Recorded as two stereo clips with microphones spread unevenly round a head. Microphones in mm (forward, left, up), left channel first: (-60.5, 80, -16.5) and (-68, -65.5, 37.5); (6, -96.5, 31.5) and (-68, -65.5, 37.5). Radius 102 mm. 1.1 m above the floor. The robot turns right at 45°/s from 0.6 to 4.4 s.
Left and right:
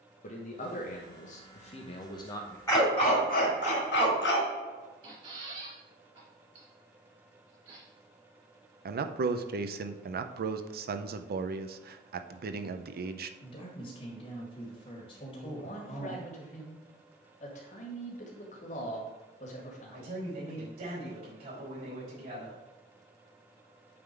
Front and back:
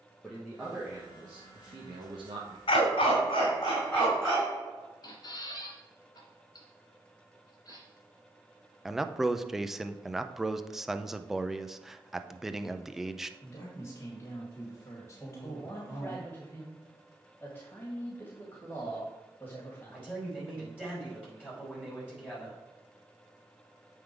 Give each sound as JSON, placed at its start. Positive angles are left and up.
{"t": 0.2, "sound": "a man speaking", "azimuth_deg": 70, "distance_m": 0.9}
{"t": 2.7, "sound": "a dog barking", "azimuth_deg": 5, "distance_m": 3.0}
{"t": 5.0, "sound": "a squeak", "azimuth_deg": -55, "distance_m": 1.9}
{"t": 8.8, "sound": "a man speaking", "azimuth_deg": -115, "distance_m": 0.7}
{"t": 13.4, "sound": "a man speaking", "azimuth_deg": 40, "distance_m": 1.5}
{"t": 15.2, "sound": "a man speaking", "azimuth_deg": 50, "distance_m": 1.6}
{"t": 19.9, "sound": "a man speaking", "azimuth_deg": -95, "distance_m": 4.0}